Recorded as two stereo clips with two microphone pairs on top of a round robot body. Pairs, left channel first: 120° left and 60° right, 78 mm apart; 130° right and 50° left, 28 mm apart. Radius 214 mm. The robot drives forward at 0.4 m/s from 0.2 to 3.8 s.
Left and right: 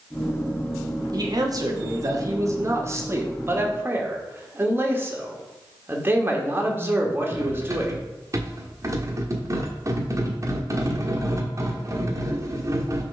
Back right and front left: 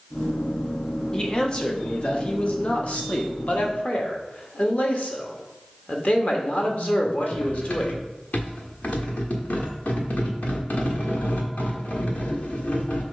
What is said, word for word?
He answered me that he was not asleep, but at prayer, and lay so, that they might not observe what he was doing.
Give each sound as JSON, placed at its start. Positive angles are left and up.
{"t": 1.1, "sound": "a man speaking", "azimuth_deg": -75, "distance_m": 1.7}
{"t": 7.3, "sound": "cutlery clinking", "azimuth_deg": -110, "distance_m": 1.3}